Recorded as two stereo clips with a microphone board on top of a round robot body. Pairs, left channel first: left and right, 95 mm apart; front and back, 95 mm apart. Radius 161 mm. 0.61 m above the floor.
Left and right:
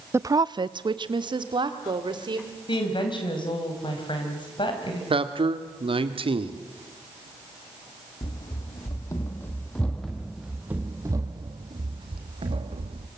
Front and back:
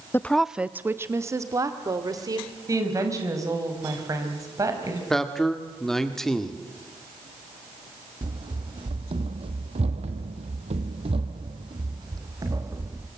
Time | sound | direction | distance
0.1 | a woman speaking | 50° right | 0.7 m
2.7 | a woman speaking | 125° left | 4.5 m
5.1 | a man speaking | 85° right | 2.0 m
8.2 | running footsteps | 135° left | 2.0 m